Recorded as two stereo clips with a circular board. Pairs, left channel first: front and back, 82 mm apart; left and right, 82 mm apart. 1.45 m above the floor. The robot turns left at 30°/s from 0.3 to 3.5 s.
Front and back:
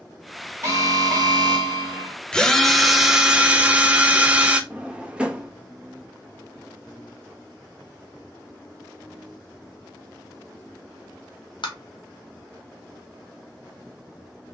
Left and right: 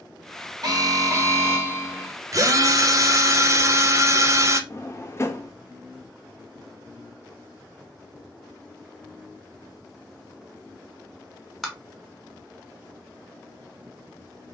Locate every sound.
0.6 s an alarm: 125° right, 1.5 m; by 2.1 s 170° right, 1.5 m
2.3 s a drill: 75° right, 0.5 m; by 4.6 s 110° right, 0.5 m
4.7 s a drawer: 115° left, 0.6 m
11.6 s tapping: 5° left, 1.0 m